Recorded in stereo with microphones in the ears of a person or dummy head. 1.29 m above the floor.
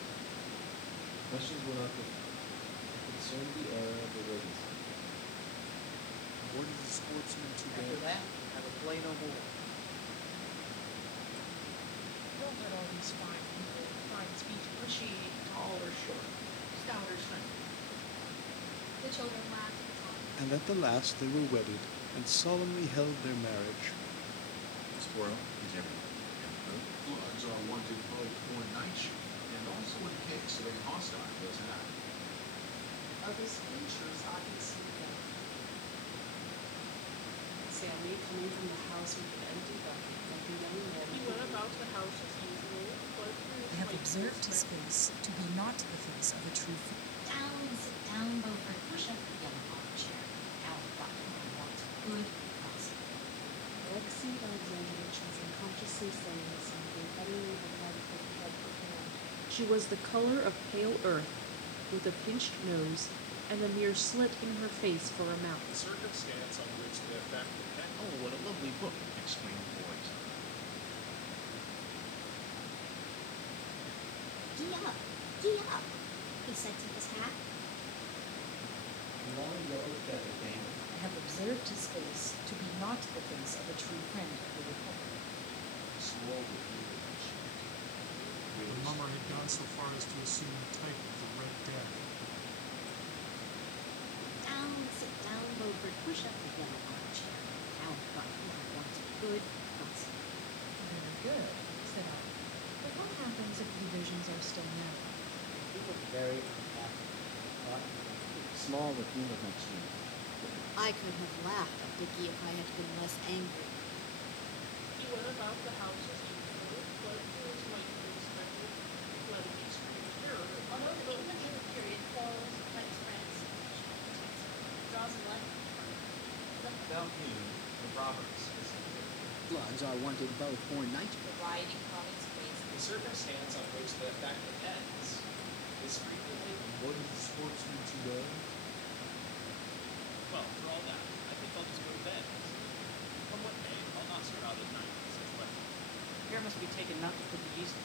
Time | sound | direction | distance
1.2 | a man speaking | 25° left (ahead or behind) | 2 m
6.3 | a man speaking | 50° left (ahead or behind) | 0.6 m
7.7 | a man speaking | 40° left (ahead or behind) | 3 m
12.4 | a woman speaking | 50° left (ahead or behind) | 1.3 m
14.8 | a man speaking | 15° left (ahead or behind) | 5 m
19.0 | a woman speaking | 5° right (ahead or behind) | 7 m
20.4 | a man speaking | 70° left (ahead or behind) | 0.6 m
25.0 | a man speaking | 55° left (ahead or behind) | 2 m
27.1 | a man speaking | 15° left (ahead or behind) | 9.5 m
33.2 | a woman speaking | 30° left (ahead or behind) | 6.5 m
37.7 | a woman speaking | 25° right (ahead or behind) | 5 m
41.1 | a woman speaking | 60° left (ahead or behind) | 3.5 m
43.7 | a woman speaking | 80° right | 0.9 m
47.0 | a woman speaking | 10° left (ahead or behind) | 9 m
53.8 | a woman speaking | 35° left (ahead or behind) | 2.5 m
59.5 | a woman speaking | 55° right (ahead or behind) | 0.6 m
65.7 | a man speaking | 75° left (ahead or behind) | 2.0 m
68.0 | a man speaking | centre (ahead or behind) | 1.4 m
74.6 | a woman speaking | 40° left (ahead or behind) | 2.5 m
79.2 | a man speaking | 5° left (ahead or behind) | 5 m
80.9 | a woman speaking | 5° left (ahead or behind) | 2.5 m
86.0 | a man speaking | 5° left (ahead or behind) | 8.5 m
88.6 | a man speaking | 70° right (ahead or behind) | 1.0 m
94.2 | a woman speaking | 70° left (ahead or behind) | 1.4 m
100.8 | a woman speaking | 80° right | 1.0 m
105.7 | a man speaking | 5° right (ahead or behind) | 3.5 m
108.5 | a man speaking | centre (ahead or behind) | 1.1 m
110.8 | a woman speaking | 70° left (ahead or behind) | 1.1 m
115.0 | a woman speaking | 20° left (ahead or behind) | 4 m
120.7 | a woman speaking | 40° left (ahead or behind) | 6 m
126.8 | a man speaking | 35° left (ahead or behind) | 5.5 m
129.5 | a man speaking | 20° left (ahead or behind) | 0.5 m
131.2 | a woman speaking | 5° right (ahead or behind) | 5 m
132.7 | a man speaking | 5° left (ahead or behind) | 7 m
136.6 | a man speaking | 40° left (ahead or behind) | 1.6 m
140.3 | a man speaking | 60° left (ahead or behind) | 1.9 m
146.3 | a man speaking | 5° right (ahead or behind) | 3 m